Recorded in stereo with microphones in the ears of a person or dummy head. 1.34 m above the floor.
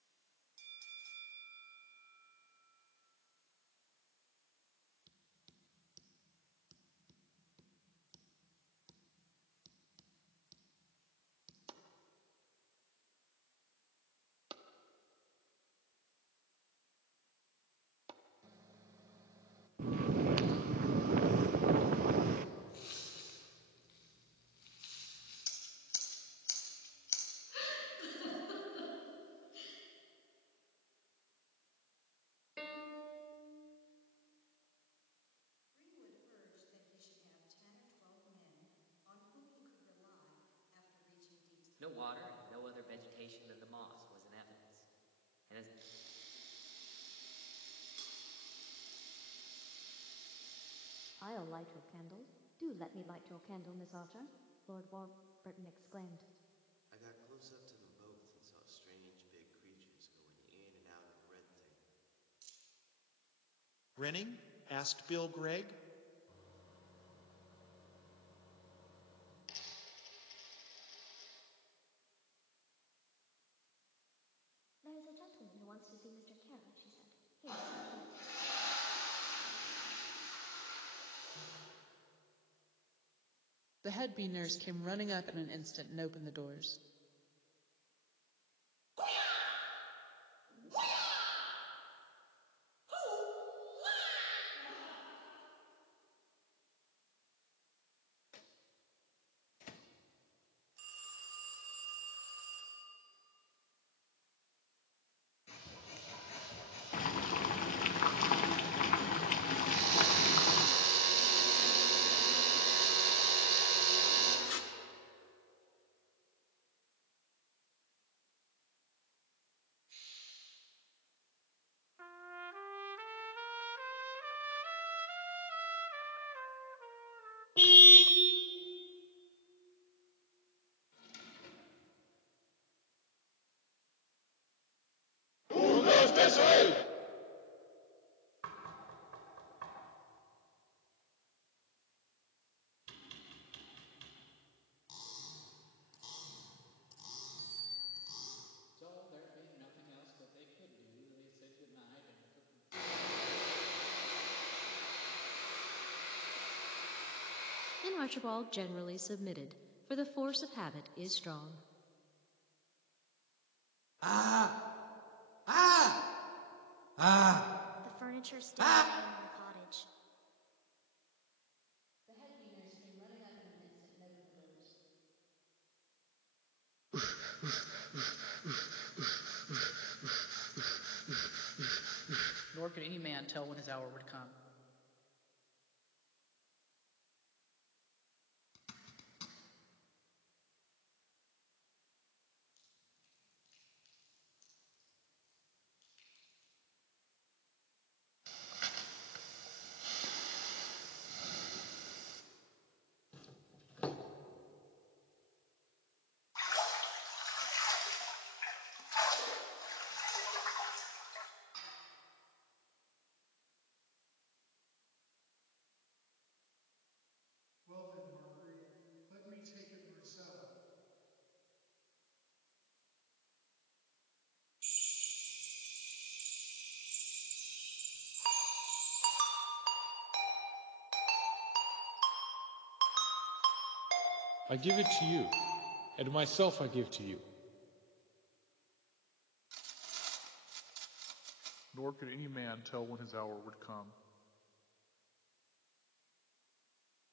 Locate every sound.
0.6 s a bell: 60° right (ahead or behind), 3 m
5.1 s tapping: 25° right (ahead or behind), 1.9 m
11.7 s chopping: 30° right (ahead or behind), 1.4 m
18.4 s a microwave: 20° right (ahead or behind), 1.3 m
19.8 s snoring: 40° right (ahead or behind), 0.6 m
22.6 s footsteps: 60° left (ahead or behind), 5.5 m
25.5 s scissors: 15° left (ahead or behind), 3 m
27.5 s a giggle: 70° left (ahead or behind), 9 m
32.6 s a piano: centre (ahead or behind), 3.5 m
35.7 s a woman speaking: 85° left, 6 m
41.8 s a man speaking: 65° right (ahead or behind), 2 m
45.8 s a camera shutter: 65° right (ahead or behind), 6.5 m
51.2 s a woman speaking: 5° left (ahead or behind), 0.8 m
56.9 s a man speaking: 75° right (ahead or behind), 3 m
62.4 s a dropped coin: 75° right (ahead or behind), 4.5 m
64.0 s a man speaking: 35° left (ahead or behind), 0.7 m
66.3 s a microwave: 25° left (ahead or behind), 5 m
69.5 s a dropped coin: 75° left (ahead or behind), 5.5 m
74.8 s a woman speaking: 10° left (ahead or behind), 2.5 m
77.5 s a toilet flushing: 20° left (ahead or behind), 8.5 m
83.8 s a woman speaking: 20° right (ahead or behind), 0.6 m
89.0 s a shout: 35° right (ahead or behind), 3.5 m
94.5 s laughter: 65° left (ahead or behind), 9 m
98.3 s a microwave: 40° left (ahead or behind), 1.0 m
100.8 s a phone ringing: 55° right (ahead or behind), 6 m
105.5 s sawing: 35° left (ahead or behind), 5.5 m
106.9 s boiling: 40° left (ahead or behind), 1.2 m
109.7 s a drill: 40° right (ahead or behind), 5 m
114.5 s tape being pulled: 70° left (ahead or behind), 1.4 m
119.9 s a hiss: 35° right (ahead or behind), 4.5 m
122.0 s a trumpet: 5° right (ahead or behind), 0.5 m
127.6 s a car horn: 10° left (ahead or behind), 2 m
130.9 s a drawer: 60° left (ahead or behind), 3.5 m
135.5 s a shout: 45° left (ahead or behind), 0.7 m
138.4 s knocking: 85° right, 4 m
144.9 s cutlery clinking: 25° left (ahead or behind), 6.5 m
147.4 s a bicycle bell: 15° right (ahead or behind), 7 m
148.8 s a man speaking: 45° left (ahead or behind), 2.5 m
152.7 s sawing: 45° left (ahead or behind), 10 m
157.8 s a woman speaking: 10° left (ahead or behind), 0.6 m
164.0 s a scream: 65° right (ahead or behind), 1.1 m
167.8 s a woman speaking: 65° right (ahead or behind), 0.8 m
172.1 s a woman speaking: 25° right (ahead or behind), 5.5 m
176.9 s breathing: 20° right (ahead or behind), 0.6 m
182.5 s a man speaking: 10° left (ahead or behind), 1.1 m
188.6 s a zipper: 35° left (ahead or behind), 2.5 m
192.6 s dripping: 80° left, 9 m
198.3 s breathing: 50° right (ahead or behind), 1.8 m
203.1 s a doorbell: 10° left (ahead or behind), 1.2 m
206.3 s a splash: 20° left (ahead or behind), 1.2 m
211.5 s dishes clattering: 75° right (ahead or behind), 9.5 m
217.7 s a man speaking: 70° right (ahead or behind), 10 m
224.6 s a drill: 45° right (ahead or behind), 3.5 m
228.2 s a ringtone: 85° right, 4.5 m
234.5 s a man speaking: 25° right (ahead or behind), 0.6 m
239.5 s cutlery clinking: 65° right (ahead or behind), 1.6 m
241.7 s a man speaking: 20° left (ahead or behind), 0.6 m